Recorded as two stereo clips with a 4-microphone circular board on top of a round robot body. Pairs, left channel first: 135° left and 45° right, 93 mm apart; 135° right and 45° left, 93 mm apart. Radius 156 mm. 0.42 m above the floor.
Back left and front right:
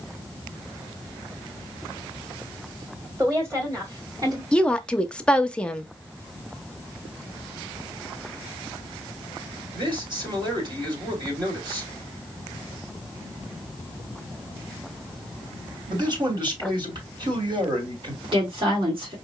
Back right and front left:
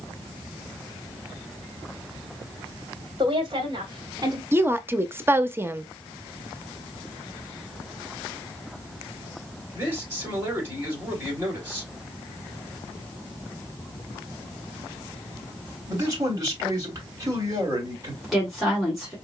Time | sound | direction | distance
3.2 | a woman speaking | 10° left | 2 m
4.5 | a woman speaking | 70° left | 0.8 m
9.7 | a man speaking | 20° right | 2.5 m
15.9 | a man speaking | 10° right | 2 m
18.2 | a woman speaking | 40° right | 2.5 m